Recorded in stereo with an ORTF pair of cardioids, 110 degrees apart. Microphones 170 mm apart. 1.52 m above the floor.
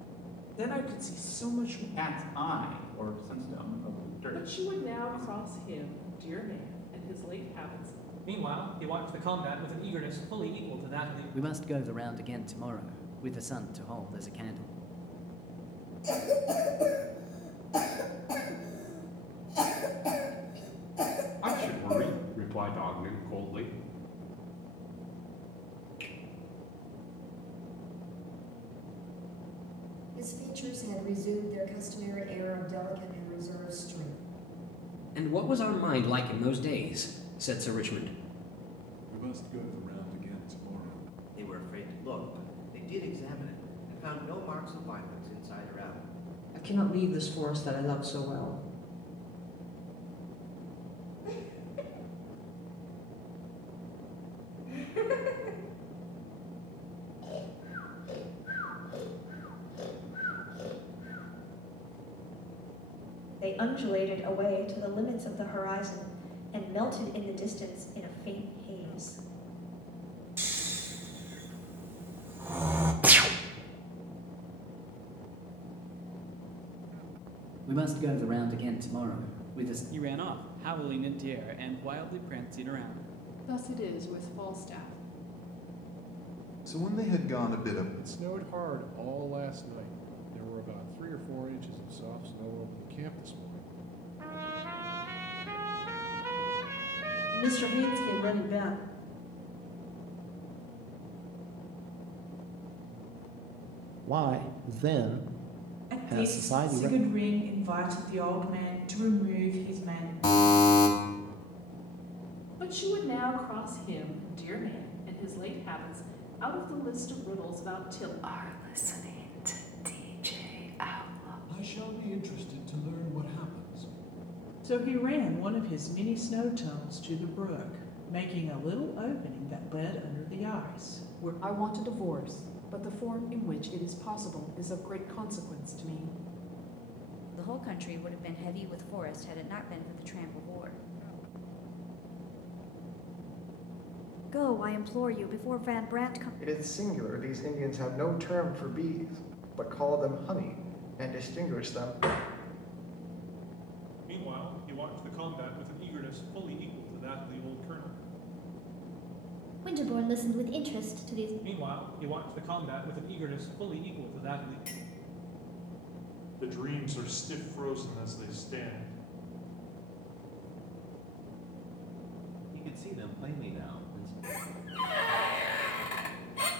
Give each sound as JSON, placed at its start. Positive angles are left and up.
{"t": 0.6, "sound": "a woman speaking", "azimuth_deg": 40, "distance_m": 1.5}
{"t": 1.9, "sound": "a man speaking", "azimuth_deg": 40, "distance_m": 2.0}
{"t": 4.3, "sound": "a woman speaking", "azimuth_deg": 25, "distance_m": 1.8}
{"t": 8.3, "sound": "a man speaking", "azimuth_deg": -65, "distance_m": 1.0}
{"t": 11.3, "sound": "a man speaking", "azimuth_deg": 0, "distance_m": 0.6}
{"t": 16.0, "sound": "a cough", "azimuth_deg": 20, "distance_m": 1.1}
{"t": 21.4, "sound": "a man speaking", "azimuth_deg": 40, "distance_m": 1.1}
{"t": 26.0, "sound": "a finger snap", "azimuth_deg": 30, "distance_m": 1.4}
{"t": 30.2, "sound": "a woman speaking", "azimuth_deg": -70, "distance_m": 2.5}
{"t": 35.1, "sound": "a man speaking", "azimuth_deg": 55, "distance_m": 0.8}
{"t": 39.1, "sound": "a man speaking", "azimuth_deg": -60, "distance_m": 1.4}
{"t": 41.4, "sound": "a man speaking", "azimuth_deg": 50, "distance_m": 1.9}
{"t": 46.5, "sound": "a woman speaking", "azimuth_deg": 40, "distance_m": 1.1}
{"t": 51.2, "sound": "laughter", "azimuth_deg": 65, "distance_m": 2.0}
{"t": 57.2, "sound": "snoring", "azimuth_deg": 40, "distance_m": 2.5}
{"t": 63.4, "sound": "a woman speaking", "azimuth_deg": 40, "distance_m": 2.5}
{"t": 70.4, "sound": "snoring", "azimuth_deg": -10, "distance_m": 0.7}
{"t": 73.0, "sound": "a gunshot", "azimuth_deg": -10, "distance_m": 0.6}
{"t": 77.7, "sound": "a man speaking", "azimuth_deg": -30, "distance_m": 1.0}
{"t": 79.9, "sound": "a man speaking", "azimuth_deg": -55, "distance_m": 0.6}
{"t": 83.5, "sound": "a woman speaking", "azimuth_deg": 60, "distance_m": 1.0}
{"t": 86.7, "sound": "a man speaking", "azimuth_deg": 15, "distance_m": 1.2}
{"t": 88.0, "sound": "a man speaking", "azimuth_deg": -45, "distance_m": 0.5}
{"t": 94.2, "sound": "a trumpet", "azimuth_deg": -15, "distance_m": 0.6}
{"t": 97.3, "sound": "a woman speaking", "azimuth_deg": 60, "distance_m": 1.2}
{"t": 104.1, "sound": "a man speaking", "azimuth_deg": -65, "distance_m": 0.6}
{"t": 105.9, "sound": "a woman speaking", "azimuth_deg": -60, "distance_m": 2.0}
{"t": 110.2, "sound": "a buzzer", "azimuth_deg": 35, "distance_m": 2.5}
{"t": 112.6, "sound": "a woman speaking", "azimuth_deg": 35, "distance_m": 1.9}
{"t": 118.2, "sound": "whispering", "azimuth_deg": -10, "distance_m": 1.1}
{"t": 121.5, "sound": "a man speaking", "azimuth_deg": 40, "distance_m": 2.5}
{"t": 124.6, "sound": "a woman speaking", "azimuth_deg": 35, "distance_m": 0.8}
{"t": 131.4, "sound": "a woman speaking", "azimuth_deg": 10, "distance_m": 1.2}
{"t": 137.4, "sound": "a woman speaking", "azimuth_deg": 60, "distance_m": 0.7}
{"t": 144.3, "sound": "a woman speaking", "azimuth_deg": 70, "distance_m": 0.5}
{"t": 146.4, "sound": "a man speaking", "azimuth_deg": 5, "distance_m": 1.5}
{"t": 152.0, "sound": "a door slam", "azimuth_deg": 35, "distance_m": 2.5}
{"t": 154.1, "sound": "a man speaking", "azimuth_deg": -50, "distance_m": 1.3}
{"t": 159.7, "sound": "a woman speaking", "azimuth_deg": -30, "distance_m": 1.0}
{"t": 161.4, "sound": "a man speaking", "azimuth_deg": -55, "distance_m": 0.7}
{"t": 164.7, "sound": "a clink", "azimuth_deg": 50, "distance_m": 1.5}
{"t": 166.4, "sound": "a man speaking", "azimuth_deg": 30, "distance_m": 1.5}
{"t": 172.5, "sound": "a man speaking", "azimuth_deg": -40, "distance_m": 0.8}
{"t": 174.2, "sound": "a squeak", "azimuth_deg": 45, "distance_m": 2.5}